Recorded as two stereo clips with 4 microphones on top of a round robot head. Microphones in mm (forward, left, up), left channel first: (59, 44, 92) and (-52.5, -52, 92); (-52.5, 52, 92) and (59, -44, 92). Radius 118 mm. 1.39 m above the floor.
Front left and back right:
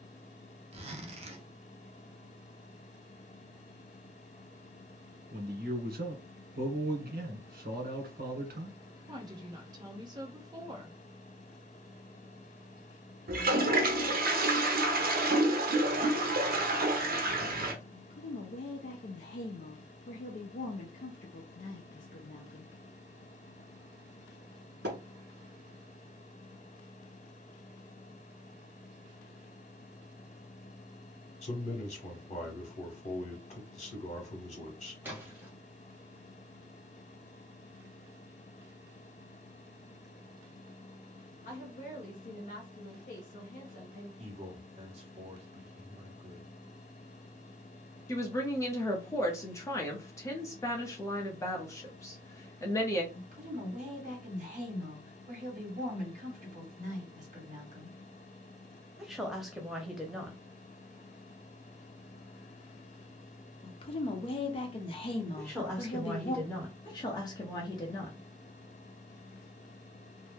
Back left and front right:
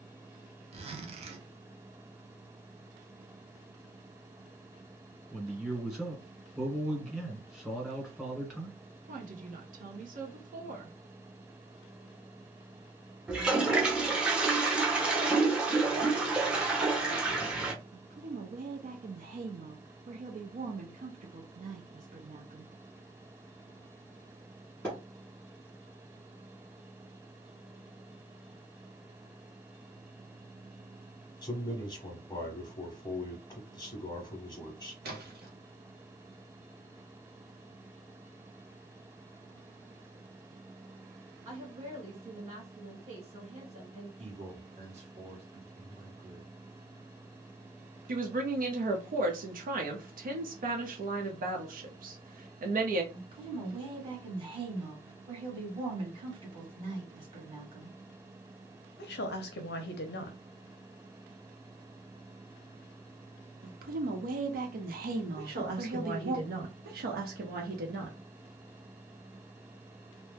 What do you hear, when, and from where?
0.7 s a zipper: 90° right, 0.7 m
5.3 s a man speaking: 130° right, 1.6 m
9.1 s a woman speaking: 75° right, 0.9 m
13.3 s a toilet flushing: 125° right, 0.8 m
17.9 s a woman speaking: straight ahead, 0.5 m
24.8 s a splash: 140° right, 1.3 m
31.4 s a man speaking: 80° left, 0.9 m
35.0 s a splash: 60° right, 0.9 m
41.5 s a woman speaking: 20° left, 1.3 m
44.2 s a man speaking: 90° right, 1.3 m
48.1 s a woman speaking: 30° right, 0.8 m
53.1 s a woman speaking: 100° right, 1.6 m
59.0 s a woman speaking: 135° left, 0.6 m
63.6 s a woman speaking: 15° right, 0.8 m
65.4 s a woman speaking: 45° right, 1.0 m
66.8 s a woman speaking: 25° right, 0.7 m